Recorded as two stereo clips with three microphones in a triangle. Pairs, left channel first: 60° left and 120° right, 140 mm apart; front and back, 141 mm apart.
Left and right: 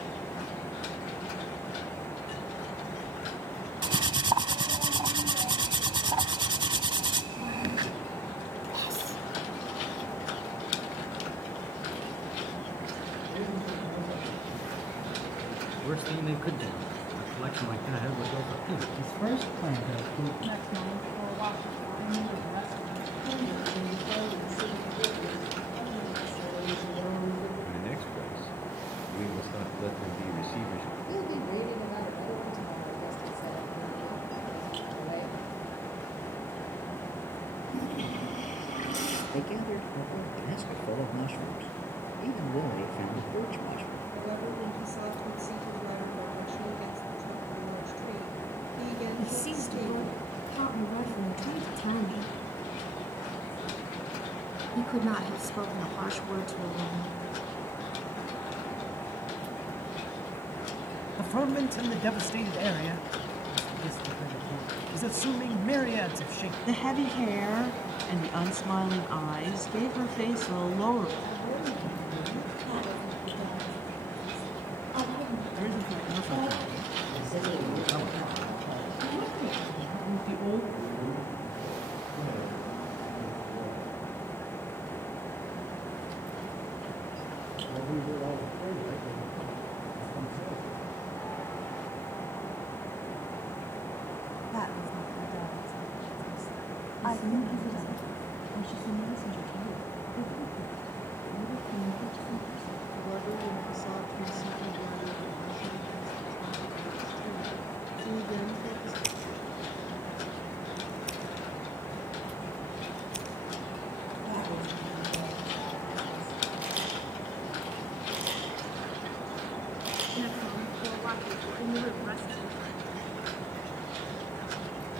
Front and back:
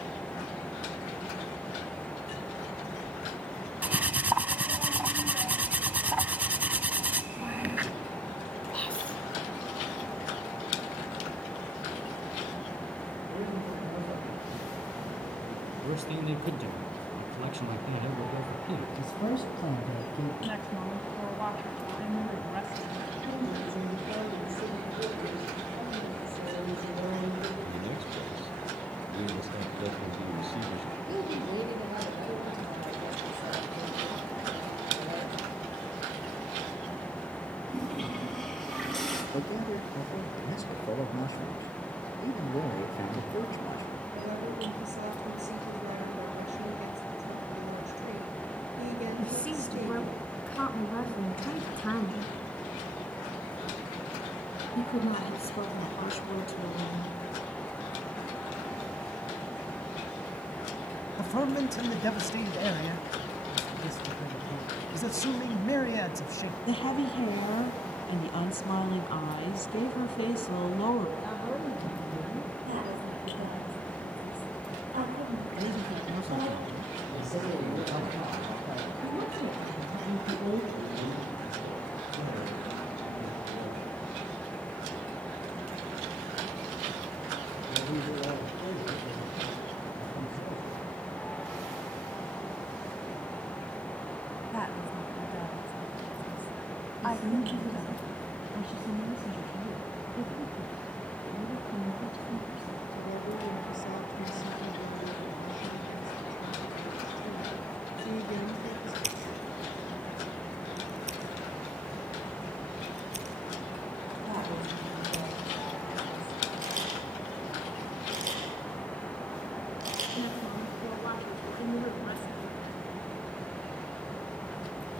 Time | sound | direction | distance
3.8 | cutlery clinking | 110° right | 0.7 m
8.7 | whispering | 75° right | 1.3 m
13.3 | a man speaking | 130° right | 8.5 m
15.8 | a man speaking | 165° left | 2 m
19.0 | a man speaking | 15° right | 1.8 m
20.4 | a woman speaking | 105° right | 1.4 m
23.3 | a woman speaking | 130° left | 7 m
27.6 | a man speaking | 140° left | 3 m
31.1 | a woman speaking | 125° left | 5 m
37.7 | a toilet flushing | 85° left | 5 m
39.3 | a man speaking | 65° left | 3.5 m
44.1 | a woman speaking | 155° right | 4 m
49.2 | a woman speaking | 80° left | 2 m
54.8 | a woman speaking | 30° right | 2.5 m
61.2 | a man speaking | 15° left | 1.0 m
66.7 | a woman speaking | 25° right | 1.4 m
71.2 | a man speaking | 90° left | 8 m
72.7 | a woman speaking | 160° right | 6 m
75.6 | a man speaking | 175° left | 1.3 m
77.1 | a man speaking | 110° right | 5.5 m
79.0 | a woman speaking | 140° right | 2.5 m
80.7 | a man speaking | straight behind | 7 m
87.7 | a man speaking | 45° right | 5 m
94.5 | a woman speaking | 60° left | 1.2 m
97.0 | a woman speaking | 100° left | 2.5 m
103.0 | a woman speaking | straight ahead | 3.5 m
109.0 | scissors | 145° left | 3 m
114.3 | a woman speaking | 125° right | 6.5 m
116.6 | a camera shutter | 160° left | 8.5 m
120.2 | a woman speaking | 50° right | 3 m